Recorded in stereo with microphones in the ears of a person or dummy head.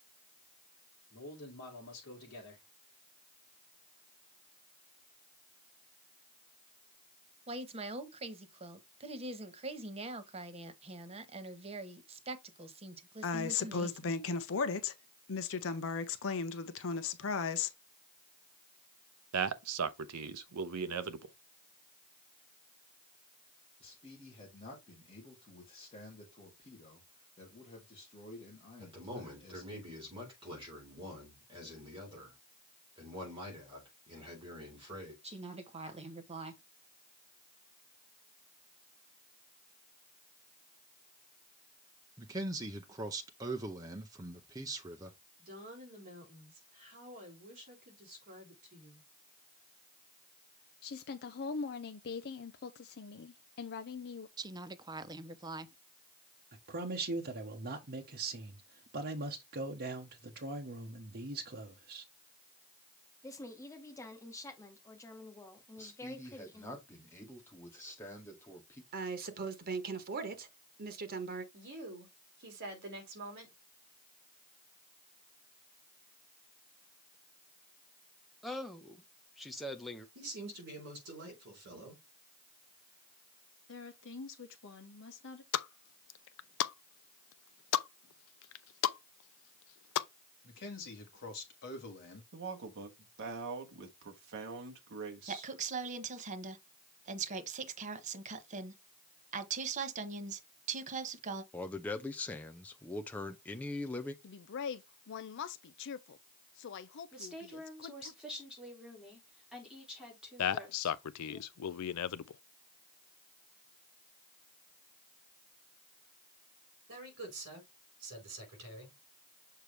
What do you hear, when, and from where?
1.1 s a man speaking: 55° left (ahead or behind), 2.5 m
7.5 s a woman speaking: 30° right (ahead or behind), 1.2 m
13.2 s a woman speaking: 65° left (ahead or behind), 1.0 m
19.3 s a man speaking: 80° right, 0.8 m
23.8 s a man speaking: 30° left (ahead or behind), 2.5 m
28.8 s a man speaking: 25° right (ahead or behind), 4 m
35.2 s a woman speaking: 30° right (ahead or behind), 1.1 m
42.2 s a man speaking: 20° right (ahead or behind), 0.6 m
45.4 s a woman speaking: 45° right (ahead or behind), 3.5 m
50.8 s a woman speaking: 50° left (ahead or behind), 0.6 m
54.4 s a woman speaking: 20° right (ahead or behind), 0.8 m
56.5 s a man speaking: 50° right (ahead or behind), 1.0 m
63.2 s a woman speaking: 15° left (ahead or behind), 1.7 m
65.8 s a man speaking: 15° left (ahead or behind), 2.5 m
68.9 s a woman speaking: 50° right (ahead or behind), 1.0 m
71.5 s a woman speaking: 55° right (ahead or behind), 2.5 m
78.4 s a man speaking: centre (ahead or behind), 1.0 m
80.2 s a man speaking: 60° right (ahead or behind), 4.5 m
83.7 s a woman speaking: 65° left (ahead or behind), 1.6 m
85.5 s a pop: 75° left (ahead or behind), 0.6 m
90.4 s a man speaking: 55° left (ahead or behind), 2 m
92.3 s a man speaking: 60° right (ahead or behind), 1.3 m
95.3 s a woman speaking: 40° right (ahead or behind), 1.2 m
101.5 s a man speaking: 10° left (ahead or behind), 0.6 m
104.2 s a woman speaking: 60° left (ahead or behind), 0.5 m
107.1 s a woman speaking: 5° right (ahead or behind), 4 m
110.4 s a man speaking: 80° left, 0.5 m
116.9 s a man speaking: 60° right (ahead or behind), 5 m